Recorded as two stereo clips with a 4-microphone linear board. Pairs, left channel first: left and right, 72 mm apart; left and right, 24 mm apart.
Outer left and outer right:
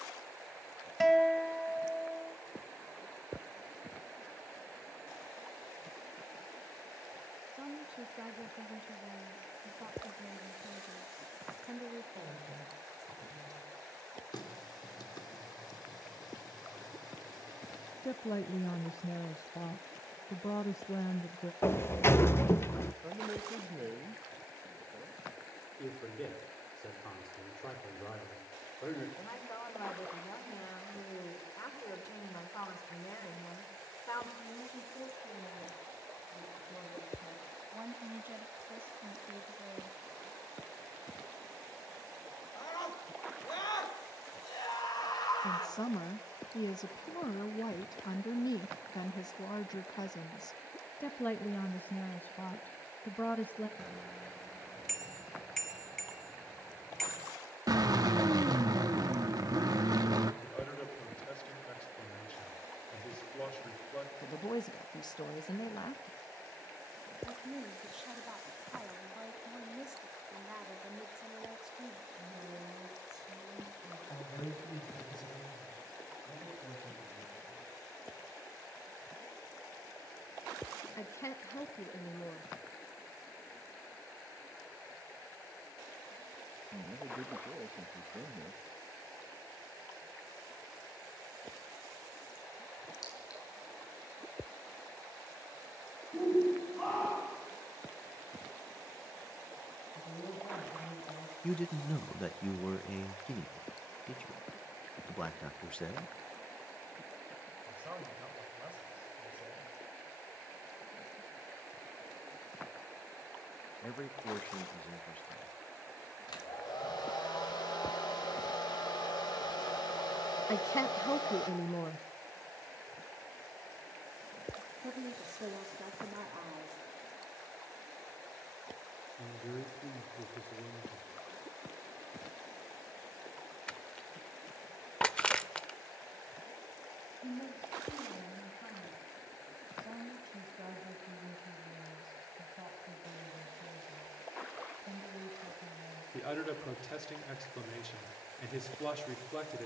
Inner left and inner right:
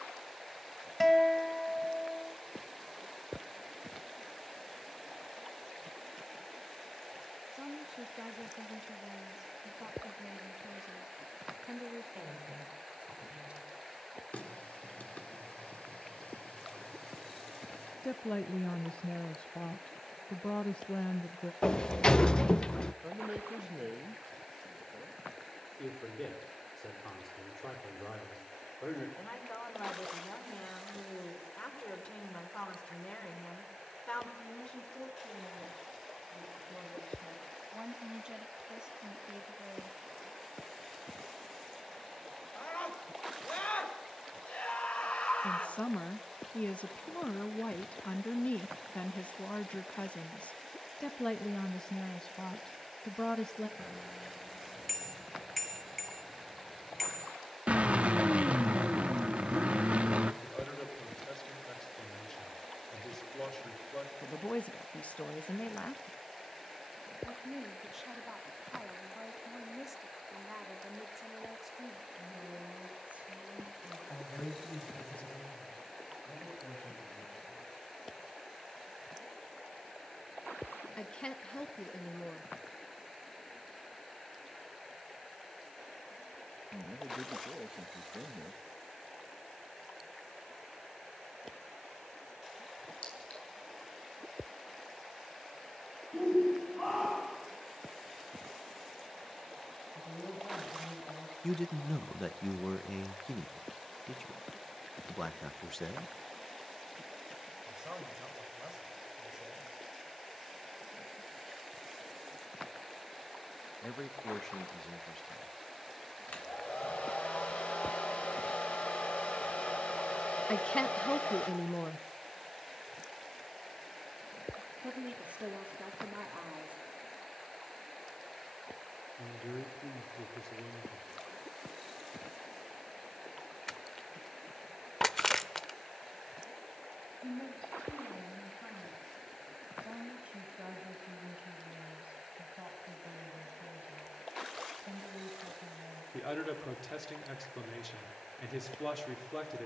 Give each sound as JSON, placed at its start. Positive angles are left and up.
{"t": 1.0, "sound": "a guitar", "side_deg": 0, "distance_m": 3.0}
{"t": 7.5, "sound": "a woman speaking", "side_deg": -20, "distance_m": 1.8}
{"t": 12.2, "sound": "a woman speaking", "side_deg": -55, "distance_m": 4.0}
{"t": 14.3, "sound": "a running tap", "side_deg": 75, "distance_m": 2.5}
{"t": 18.0, "sound": "a woman speaking", "side_deg": 50, "distance_m": 0.6}
{"t": 21.6, "sound": "a sliding door", "side_deg": 35, "distance_m": 0.5}
{"t": 23.0, "sound": "a man speaking", "side_deg": -25, "distance_m": 1.8}
{"t": 25.8, "sound": "a man speaking", "side_deg": 20, "distance_m": 3.5}
{"t": 29.2, "sound": "a woman speaking", "side_deg": 50, "distance_m": 4.5}
{"t": 34.4, "sound": "a woman speaking", "side_deg": 45, "distance_m": 6.5}
{"t": 37.7, "sound": "a woman speaking", "side_deg": -30, "distance_m": 1.9}
{"t": 42.5, "sound": "a scream", "side_deg": 70, "distance_m": 4.5}
{"t": 45.4, "sound": "a woman speaking", "side_deg": 65, "distance_m": 0.9}
{"t": 51.0, "sound": "a woman speaking", "side_deg": 25, "distance_m": 1.4}
{"t": 53.8, "sound": "a bicycle bell", "side_deg": 5, "distance_m": 4.5}
{"t": 57.7, "sound": "a drill", "side_deg": -65, "distance_m": 1.3}
{"t": 60.4, "sound": "a man speaking", "side_deg": 20, "distance_m": 3.0}
{"t": 64.2, "sound": "a woman speaking", "side_deg": 70, "distance_m": 1.3}
{"t": 67.2, "sound": "a woman speaking", "side_deg": -10, "distance_m": 2.5}
{"t": 72.2, "sound": "a woman speaking", "side_deg": -55, "distance_m": 6.0}
{"t": 74.1, "sound": "a man speaking", "side_deg": 75, "distance_m": 6.0}
{"t": 76.3, "sound": "a man speaking", "side_deg": 35, "distance_m": 6.0}
{"t": 81.0, "sound": "a woman speaking", "side_deg": 45, "distance_m": 1.9}
{"t": 86.7, "sound": "a man speaking", "side_deg": -25, "distance_m": 1.4}
{"t": 93.0, "sound": "a clink", "side_deg": 60, "distance_m": 6.5}
{"t": 96.1, "sound": "a shout", "side_deg": 5, "distance_m": 7.0}
{"t": 100.0, "sound": "a woman speaking", "side_deg": 85, "distance_m": 7.0}
{"t": 101.4, "sound": "a man speaking", "side_deg": 15, "distance_m": 1.2}
{"t": 107.7, "sound": "a man speaking", "side_deg": -20, "distance_m": 5.0}
{"t": 113.8, "sound": "a man speaking", "side_deg": 20, "distance_m": 1.3}
{"t": 116.3, "sound": "a hair dryer", "side_deg": 80, "distance_m": 4.0}
{"t": 120.5, "sound": "a woman speaking", "side_deg": 40, "distance_m": 1.0}
{"t": 124.8, "sound": "a woman speaking", "side_deg": -70, "distance_m": 3.0}
{"t": 129.2, "sound": "a man speaking", "side_deg": 25, "distance_m": 2.5}
{"t": 133.7, "sound": "crushing", "side_deg": 15, "distance_m": 0.8}
{"t": 137.2, "sound": "a woman speaking", "side_deg": 45, "distance_m": 6.0}
{"t": 139.8, "sound": "a woman speaking", "side_deg": -60, "distance_m": 7.0}
{"t": 146.1, "sound": "a man speaking", "side_deg": 10, "distance_m": 3.5}